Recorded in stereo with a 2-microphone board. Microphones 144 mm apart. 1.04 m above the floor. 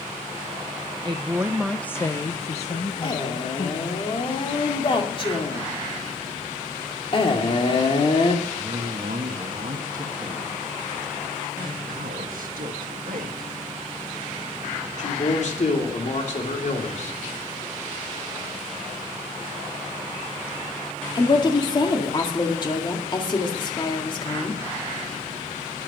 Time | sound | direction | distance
1.1 | a woman speaking | 30° right (ahead or behind) | 0.8 m
3.0 | a man speaking | 40° left (ahead or behind) | 2 m
8.4 | a man speaking | 75° right (ahead or behind) | 1.4 m
15.0 | a man speaking | 55° left (ahead or behind) | 3 m
21.1 | a woman speaking | 35° left (ahead or behind) | 2 m